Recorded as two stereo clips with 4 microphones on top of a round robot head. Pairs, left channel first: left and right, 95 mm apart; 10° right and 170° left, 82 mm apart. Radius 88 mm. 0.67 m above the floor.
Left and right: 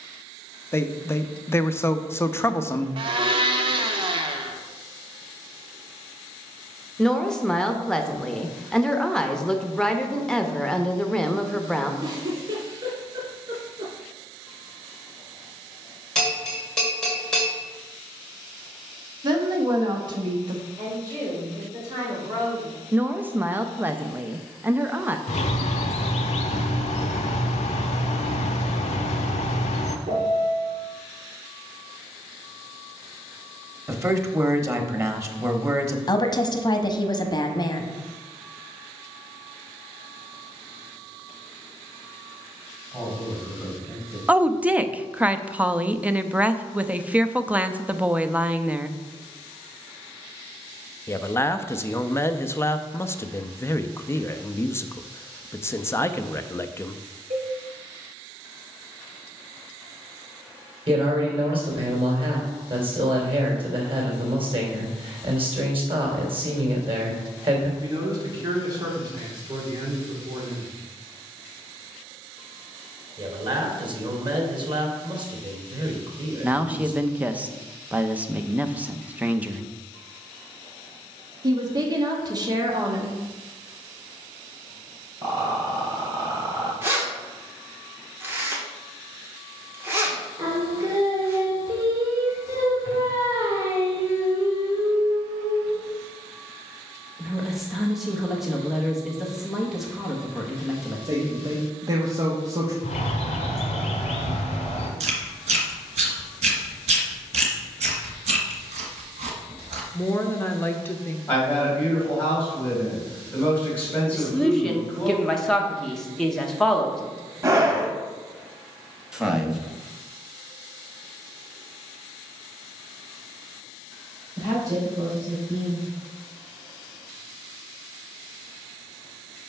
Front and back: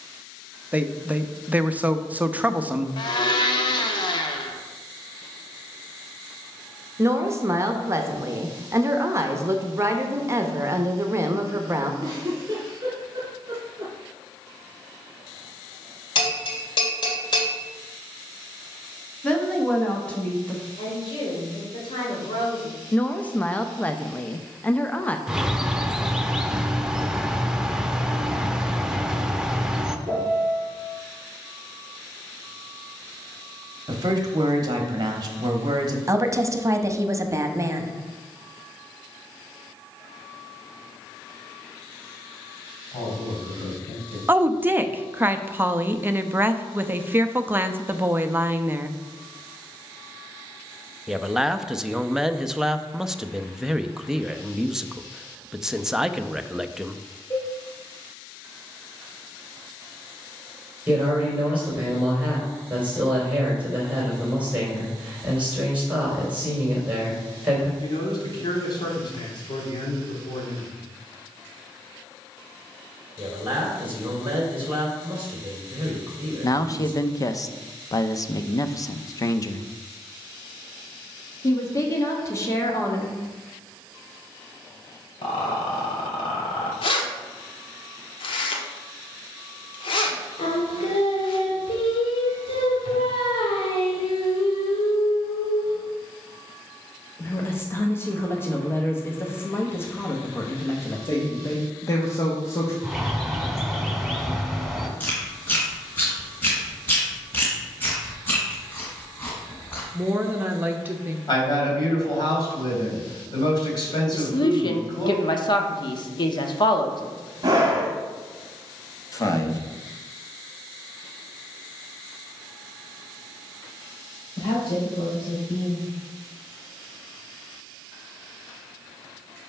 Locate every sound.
0.7 s a man speaking: 115° left, 0.6 m
3.0 s a blender: 50° right, 0.5 m
7.0 s a woman speaking: 170° left, 0.9 m
12.0 s a giggle: 135° right, 3 m
16.1 s a bell: 5° left, 2 m
19.2 s a woman speaking: 80° right, 1.5 m
20.8 s a woman speaking: 40° right, 3 m
22.9 s a woman speaking: 55° right, 0.5 m
25.3 s a bird: 85° left, 0.5 m
30.1 s a piano: 110° right, 3 m
33.9 s a man speaking: 150° right, 1.3 m
36.1 s a woman speaking: 120° left, 1.0 m
42.9 s a man speaking: 5° right, 4 m
44.3 s a woman speaking: 155° right, 0.5 m
51.1 s a man speaking: 90° left, 0.5 m
57.3 s a cowbell: 70° right, 3 m
60.9 s a man speaking: 115° right, 3 m
67.8 s a man speaking: 45° right, 1.9 m
73.2 s a man speaking: 125° right, 2.5 m
76.4 s a man speaking: 25° right, 0.6 m
81.4 s a woman speaking: 55° right, 1.3 m
85.2 s a rattle: 35° right, 2.5 m
86.8 s keys jangling: 20° right, 1.2 m
90.4 s singing: 25° right, 1.3 m
97.2 s a woman speaking: 10° right, 1.2 m
101.1 s a man speaking: 50° right, 1.2 m
102.8 s a bird: 80° left, 1.1 m
105.0 s chewing: 85° right, 1.3 m
109.9 s a woman speaking: 130° left, 0.9 m
111.3 s a man speaking: 10° left, 3 m
114.1 s a man speaking: 5° left, 1.1 m
117.4 s a scream: 145° right, 1.5 m
119.1 s a man speaking: 10° right, 1.3 m
124.4 s a woman speaking: 35° right, 3.5 m